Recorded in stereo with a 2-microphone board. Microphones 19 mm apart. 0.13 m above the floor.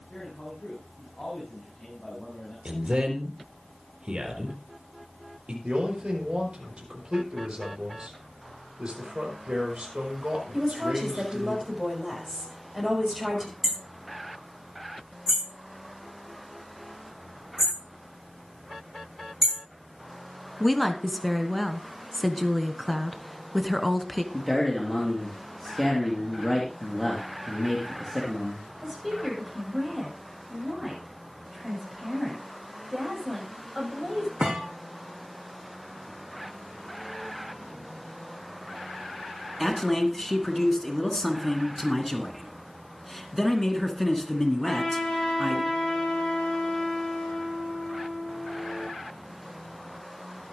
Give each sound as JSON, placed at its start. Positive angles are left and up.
{"t": 0.1, "sound": "a man speaking", "side_deg": 35, "distance_m": 7.0}
{"t": 2.6, "sound": "a man speaking", "side_deg": -55, "distance_m": 3.5}
{"t": 5.6, "sound": "a man speaking", "side_deg": -55, "distance_m": 5.0}
{"t": 10.5, "sound": "a woman speaking", "side_deg": -25, "distance_m": 5.5}
{"t": 13.6, "sound": "hammering", "side_deg": -25, "distance_m": 6.0}
{"t": 20.6, "sound": "a woman speaking", "side_deg": 5, "distance_m": 1.1}
{"t": 24.3, "sound": "a man speaking", "side_deg": 25, "distance_m": 2.5}
{"t": 28.8, "sound": "a woman speaking", "side_deg": -25, "distance_m": 8.0}
{"t": 34.4, "sound": "a thud", "side_deg": -40, "distance_m": 4.0}
{"t": 39.6, "sound": "a man speaking", "side_deg": 25, "distance_m": 1.7}
{"t": 44.6, "sound": "a trumpet", "side_deg": 55, "distance_m": 6.5}